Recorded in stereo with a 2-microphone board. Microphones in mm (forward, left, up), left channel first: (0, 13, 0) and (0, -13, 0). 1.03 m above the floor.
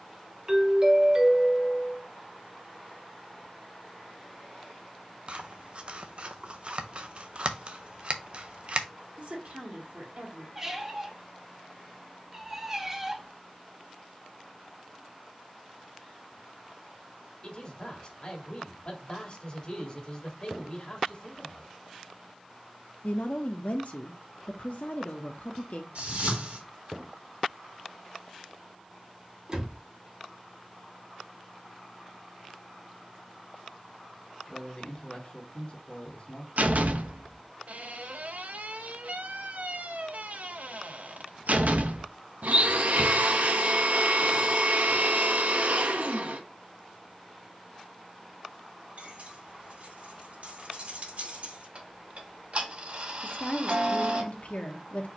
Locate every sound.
0.5 s a doorbell: 25° right (ahead or behind), 0.8 m
5.3 s scissors: 45° right (ahead or behind), 0.6 m
9.2 s a woman speaking: 75° right (ahead or behind), 2 m
10.6 s a squeak: 15° right (ahead or behind), 0.8 m
17.4 s a man speaking: 35° left (ahead or behind), 1.8 m
23.0 s a woman speaking: 70° left (ahead or behind), 0.6 m
25.9 s a whoosh: 70° right (ahead or behind), 1.9 m
29.5 s a door slam: 40° right (ahead or behind), 1.0 m
34.5 s a man speaking: 40° left (ahead or behind), 2 m
36.6 s a door slam: 80° right, 0.5 m
42.4 s a blender: 75° right (ahead or behind), 0.6 m
49.0 s cutlery clinking: 75° right (ahead or behind), 1.9 m
51.8 s ticking: 50° right (ahead or behind), 1.0 m
53.2 s a woman speaking: 60° left (ahead or behind), 0.8 m